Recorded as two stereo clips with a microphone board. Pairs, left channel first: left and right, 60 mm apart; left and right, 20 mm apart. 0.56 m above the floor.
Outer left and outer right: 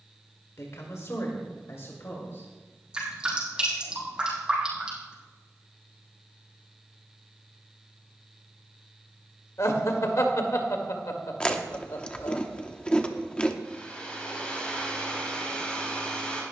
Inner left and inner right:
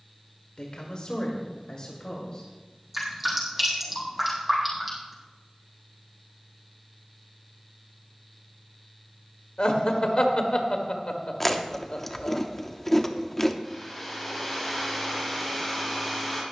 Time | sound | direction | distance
0.6 | a woman speaking | 60° left (ahead or behind) | 1.7 m
2.9 | dripping | 15° right (ahead or behind) | 5 m
9.6 | laughter | 60° left (ahead or behind) | 1.8 m
11.4 | chewing | 20° left (ahead or behind) | 0.8 m
13.6 | a hair dryer | 15° left (ahead or behind) | 6 m